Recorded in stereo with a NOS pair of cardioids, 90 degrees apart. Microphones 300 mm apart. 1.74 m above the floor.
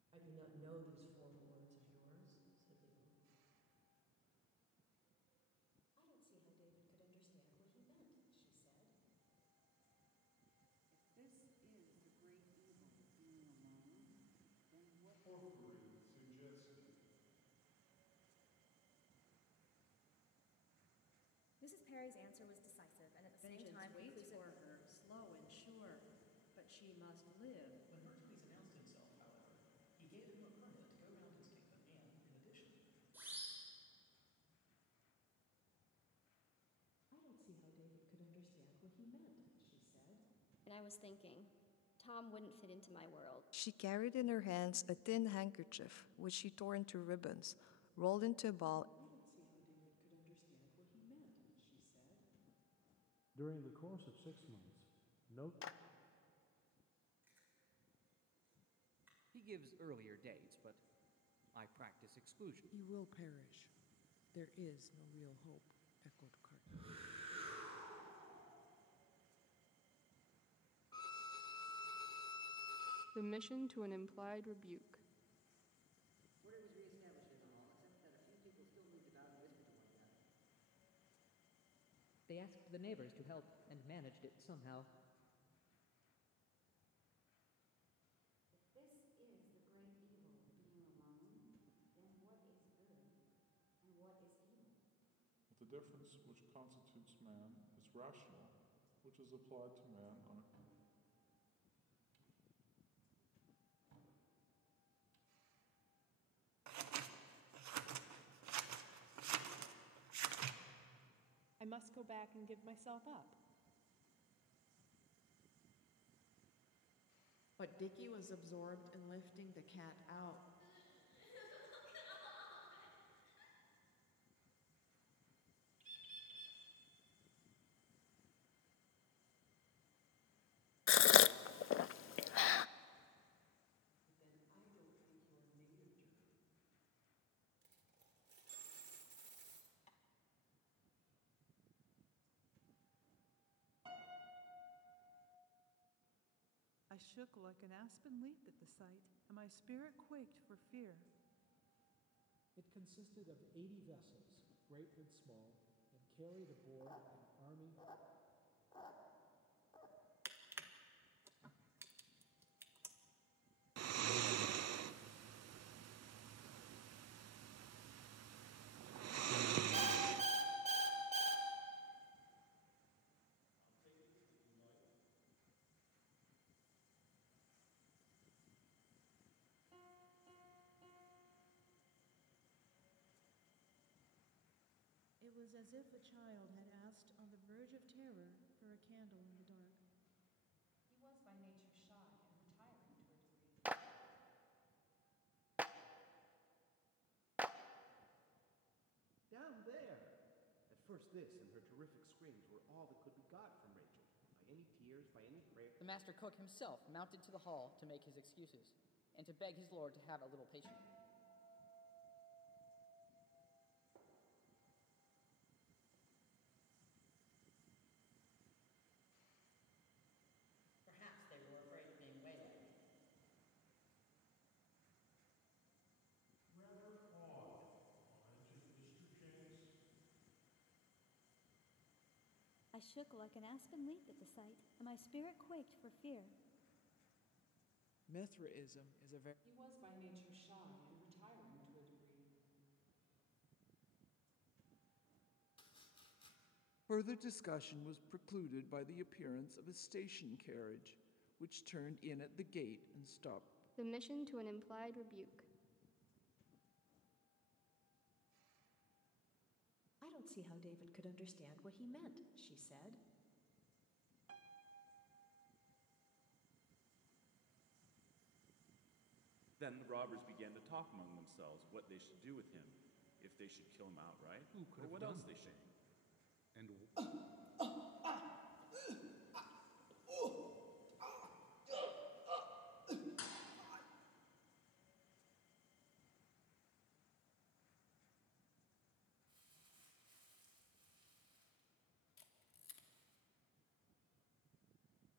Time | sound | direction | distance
0.1 | a woman speaking | 20° right | 6 m
6.0 | a woman speaking | 20° left | 7 m
10.9 | a woman speaking | 30° right | 4.5 m
15.2 | a man speaking | 20° left | 9.5 m
21.6 | a woman speaking | 35° left | 2 m
23.4 | a woman speaking | 50° left | 3 m
27.9 | a man speaking | 30° left | 8 m
33.1 | a siren | 5° right | 9.5 m
37.1 | a woman speaking | 30° left | 2.5 m
40.7 | a woman speaking | 20° left | 1.3 m
43.5 | a woman speaking | 70° left | 0.5 m
49.0 | a woman speaking | 25° left | 4 m
53.4 | a man speaking | 10° left | 1.4 m
55.6 | a clap | 50° left | 1.1 m
57.2 | chewing | 5° right | 8 m
59.3 | a man speaking | 30° right | 1.1 m
62.7 | a woman speaking | 40° left | 0.6 m
66.7 | a whoosh | 20° right | 6.5 m
70.9 | a violin | 15° left | 1.4 m
73.2 | a woman speaking | straight ahead | 0.5 m
76.4 | a man speaking | 40° right | 6 m
82.3 | a man speaking | 30° left | 0.9 m
88.5 | a woman speaking | 15° right | 8 m
95.5 | a man speaking | 25° right | 2.5 m
100.5 | a cupboard door | 60° right | 4.5 m
106.7 | scissors | 70° right | 1.4 m
111.6 | a woman speaking | 20° right | 1.0 m
117.6 | a woman speaking | 40° left | 1.6 m
120.6 | crying | 60° left | 8.5 m
125.8 | a bird | 25° right | 7 m
130.9 | a gasp | 45° left | 0.5 m
134.1 | a woman speaking | 30° left | 9 m
137.6 | a dropped coin | 35° right | 3 m
139.9 | tapping | 25° left | 2 m
143.8 | a piano | 15° right | 6 m
146.9 | a woman speaking | 55° right | 0.8 m
152.6 | a man speaking | 15° right | 1.7 m
156.8 | a squeak | 15° left | 3 m
160.2 | crushing | 10° right | 1.8 m
163.8 | snoring | 60° right | 0.8 m
169.7 | an alarm clock | 25° right | 4 m
173.6 | a man speaking | 45° left | 10 m
179.7 | a piano | 20° right | 3 m
185.2 | a woman speaking | 40° right | 1.5 m
190.9 | a woman speaking | straight ahead | 7.5 m
193.7 | a clap | 5° right | 1.0 m
199.3 | a man speaking | 50° right | 1.4 m
205.8 | a man speaking | 15° left | 1.1 m
210.6 | a guitar | 10° left | 8 m
213.9 | a gunshot | 70° right | 3.5 m
220.9 | a woman speaking | 25° left | 7 m
226.5 | a man speaking | 60° left | 9 m
232.7 | a woman speaking | 20° left | 0.9 m
238.1 | a woman speaking | 30° left | 0.6 m
239.4 | a woman speaking | 20° right | 6 m
245.6 | chopping | 20° left | 3.5 m
246.9 | a woman speaking | 30° left | 0.7 m
253.8 | a woman speaking | 5° right | 1.0 m
260.0 | a woman speaking | 5° left | 2.5 m
264.3 | a piano | 55° right | 1.6 m
269.6 | a man speaking | 35° right | 1.5 m
274.5 | a man speaking | 40° right | 1.4 m
277.0 | a shout | 20° right | 3.5 m
283.2 | a thud | 65° left | 5 m
289.3 | crumpling | 15° right | 8.5 m
292.2 | a camera shutter | 45° left | 3 m